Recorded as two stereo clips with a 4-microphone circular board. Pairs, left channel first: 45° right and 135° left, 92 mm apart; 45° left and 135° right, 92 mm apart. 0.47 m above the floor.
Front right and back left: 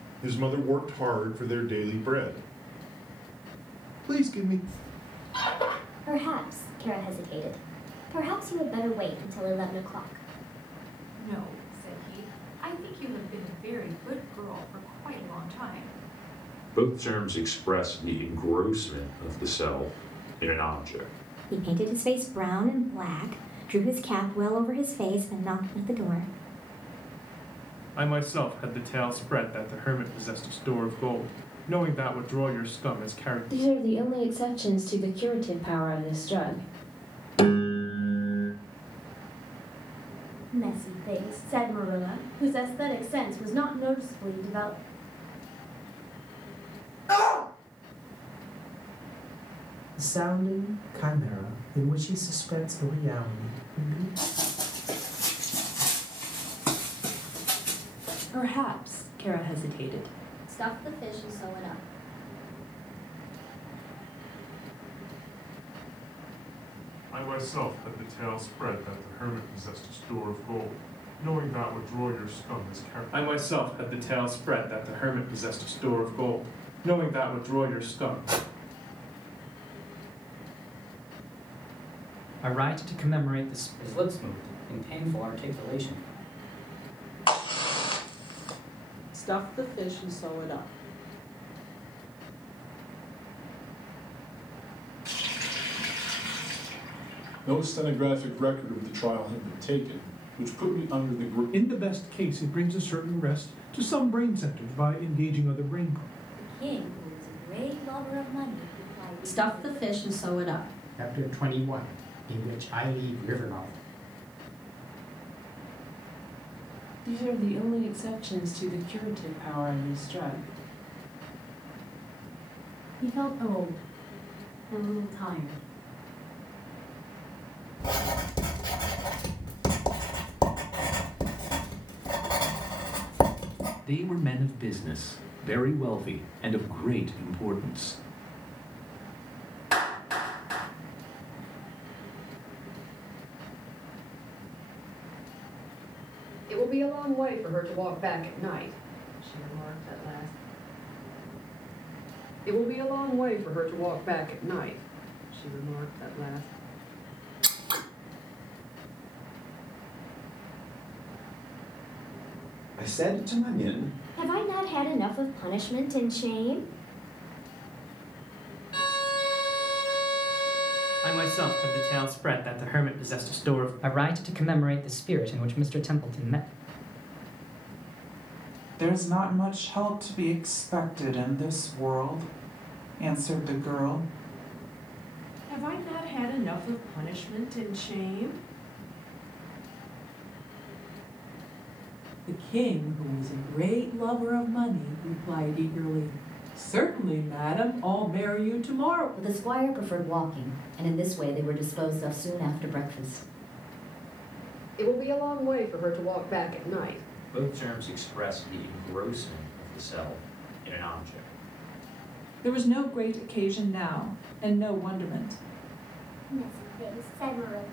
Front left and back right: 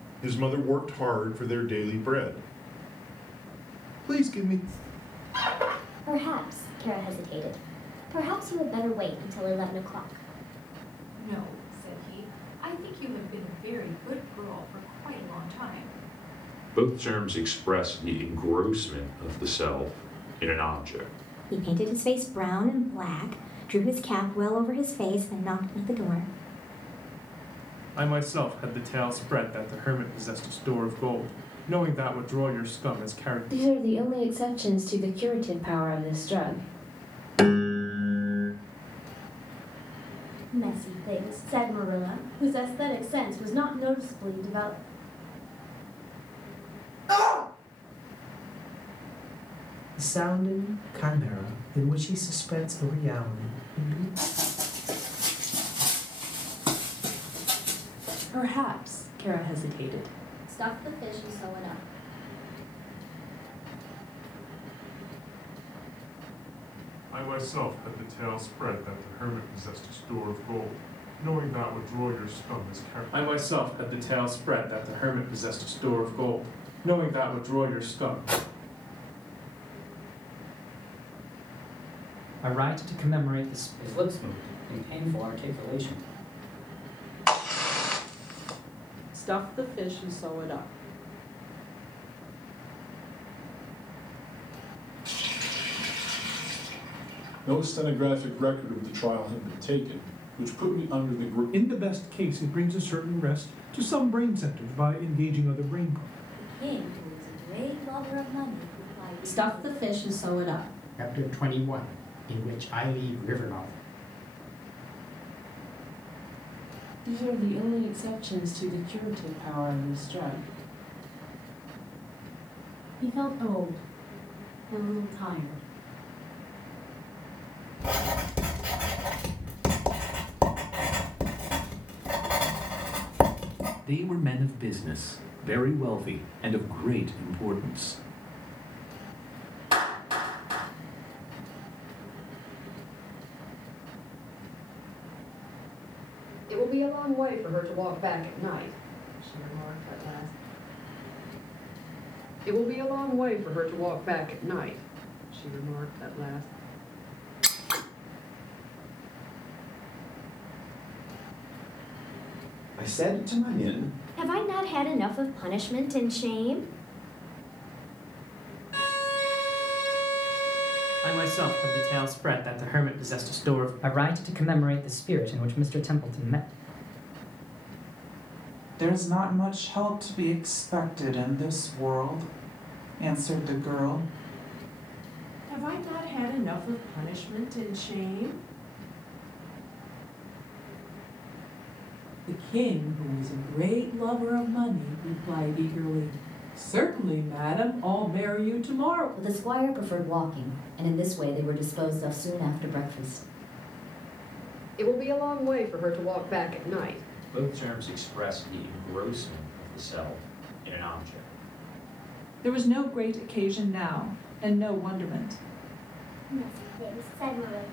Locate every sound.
0.2 s a man speaking: 140° left, 1.0 m
4.7 s a squeak: 75° right, 0.7 m
6.1 s a woman speaking: 165° right, 1.1 m
11.2 s a woman speaking: 150° right, 2.5 m
16.8 s a man speaking: 65° right, 1.1 m
21.5 s a woman speaking: 95° left, 0.8 m
28.0 s a man speaking: 100° right, 0.7 m
33.5 s a woman speaking: 75° right, 1.5 m
37.4 s a piano: 45° right, 0.8 m
40.5 s a woman speaking: 160° right, 2.5 m
47.1 s a shout: 100° right, 1.5 m
50.0 s a man speaking: 125° left, 1.2 m
54.2 s running footsteps: 75° right, 1.3 m; by 58.2 s 125° right, 3 m
58.3 s a woman speaking: 100° right, 1.0 m
60.5 s a woman speaking: 125° right, 2 m
67.1 s a man speaking: 130° right, 3 m
73.1 s a man speaking: 155° right, 2.5 m
78.3 s a whoosh: 115° left, 1.0 m
82.4 s a man speaking: 135° right, 1.2 m
83.8 s a man speaking: 130° right, 2.5 m
87.3 s a crack: 35° right, 1.4 m
89.1 s a woman speaking: 70° right, 1.2 m
95.0 s a running tap: 170° right, 2 m
97.5 s a man speaking: 175° right, 1.8 m
101.5 s a man speaking: 95° right, 0.8 m
106.4 s a woman speaking: 160° right, 2 m
109.2 s a woman speaking: 135° right, 1.5 m
111.0 s a man speaking: 105° left, 1.6 m
117.0 s a woman speaking: 140° right, 1.7 m
123.0 s a woman speaking: 120° right, 2.5 m
127.8 s writing: 65° right, 1.2 m
133.8 s a man speaking: 105° right, 0.8 m
139.7 s a clap: 135° right, 3 m
146.5 s a woman speaking: 150° right, 2.5 m
152.5 s a woman speaking: 75° right, 0.9 m
157.4 s scissors: 140° left, 0.5 m
162.8 s a man speaking: 175° left, 1.2 m
164.2 s a woman speaking: 45° right, 1.0 m
168.7 s a violin: 15° right, 0.7 m
171.0 s a man speaking: 110° right, 1.0 m
173.8 s a man speaking: 30° left, 0.7 m
178.8 s a woman speaking: 160° right, 2 m
185.5 s a woman speaking: 125° right, 1.5 m
192.3 s a woman speaking: 130° right, 2.5 m
199.2 s a woman speaking: 150° right, 1.6 m
204.8 s a woman speaking: 35° right, 0.8 m
207.3 s a man speaking: 110° right, 2 m
212.4 s a woman speaking: 75° right, 0.8 m
216.3 s a woman speaking: 175° right, 2 m